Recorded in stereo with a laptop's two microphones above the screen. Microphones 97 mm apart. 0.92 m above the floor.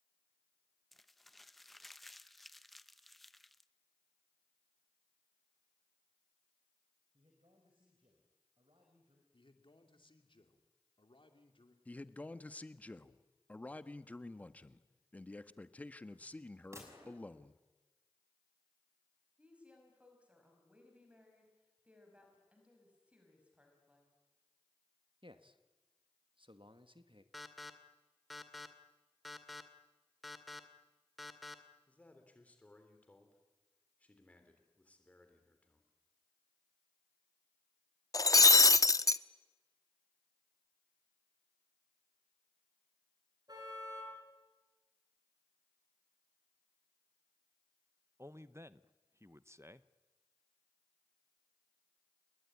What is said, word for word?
He had gone to see Joe, arriving during luncheon, in the expectation of seeing her alone. These young folks are on the way to be married. They are about to enter the serious part of life. Yes, so long as he pays. Is that a true story you told? She demanded, with severity in her tone. Only then, he would say.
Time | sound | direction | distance
0.9 | crumpling | centre (ahead or behind) | 0.8 m
7.1 | a man speaking | 65° right (ahead or behind) | 5.5 m
9.3 | a man speaking | 60° left (ahead or behind) | 2.5 m
11.8 | a man speaking | 15° left (ahead or behind) | 1.3 m
16.7 | a gunshot | 30° right (ahead or behind) | 6 m
19.4 | a woman speaking | 10° right (ahead or behind) | 5.5 m
25.2 | a man speaking | 60° right (ahead or behind) | 1.5 m
27.3 | an alarm | centre (ahead or behind) | 2 m
31.9 | a man speaking | 15° left (ahead or behind) | 3 m
38.1 | breaking glass | 35° left (ahead or behind) | 0.7 m
43.5 | a car horn | 40° right (ahead or behind) | 5.5 m
48.2 | a man speaking | 25° right (ahead or behind) | 0.7 m